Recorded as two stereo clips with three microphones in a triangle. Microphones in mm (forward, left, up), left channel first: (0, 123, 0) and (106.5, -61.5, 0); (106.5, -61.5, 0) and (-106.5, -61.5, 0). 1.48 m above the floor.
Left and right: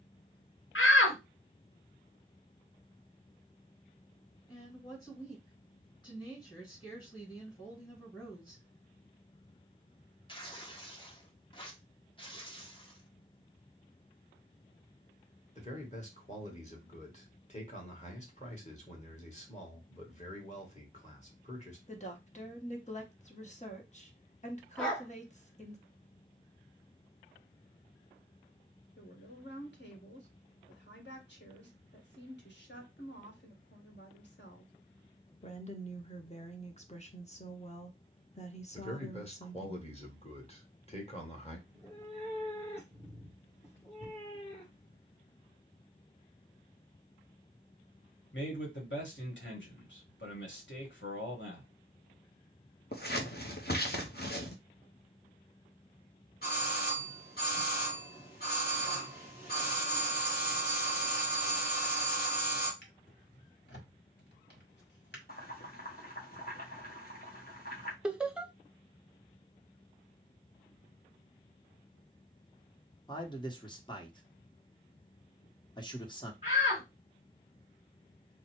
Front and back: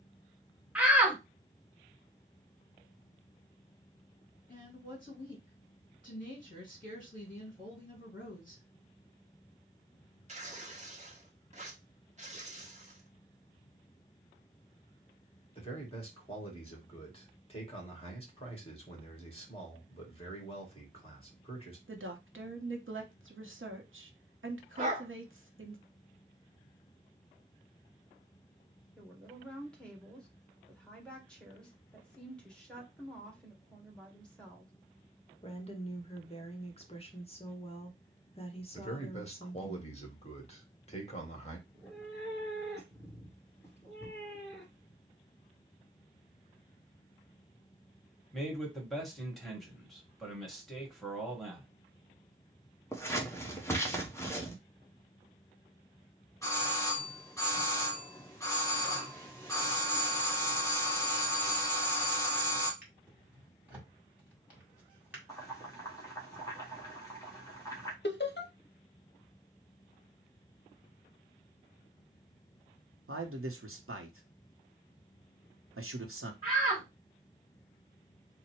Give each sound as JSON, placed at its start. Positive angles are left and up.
{"t": 0.8, "sound": "a shout", "azimuth_deg": 95, "distance_m": 1.2}
{"t": 4.5, "sound": "a woman speaking", "azimuth_deg": 50, "distance_m": 2.5}
{"t": 10.3, "sound": "tearing paper", "azimuth_deg": 165, "distance_m": 1.1}
{"t": 15.6, "sound": "a man speaking", "azimuth_deg": 65, "distance_m": 1.8}
{"t": 21.9, "sound": "a woman speaking", "azimuth_deg": 170, "distance_m": 0.9}
{"t": 24.8, "sound": "a dog barking", "azimuth_deg": -155, "distance_m": 1.1}
{"t": 29.0, "sound": "a woman speaking", "azimuth_deg": 85, "distance_m": 1.5}
{"t": 35.4, "sound": "a woman speaking", "azimuth_deg": 60, "distance_m": 1.0}
{"t": 38.7, "sound": "a man speaking", "azimuth_deg": 60, "distance_m": 1.6}
{"t": 41.7, "sound": "a cat meowing", "azimuth_deg": 90, "distance_m": 1.7}
{"t": 48.3, "sound": "a man speaking", "azimuth_deg": 90, "distance_m": 1.6}
{"t": 52.9, "sound": "scissors", "azimuth_deg": 75, "distance_m": 0.9}
{"t": 56.4, "sound": "a doorbell", "azimuth_deg": 75, "distance_m": 1.5}
{"t": 62.8, "sound": "a drawer", "azimuth_deg": 100, "distance_m": 1.6}
{"t": 65.3, "sound": "boiling", "azimuth_deg": 75, "distance_m": 1.3}
{"t": 68.0, "sound": "laughter", "azimuth_deg": 25, "distance_m": 0.7}
{"t": 73.1, "sound": "a man speaking", "azimuth_deg": -175, "distance_m": 0.9}
{"t": 76.4, "sound": "a shout", "azimuth_deg": 65, "distance_m": 2.0}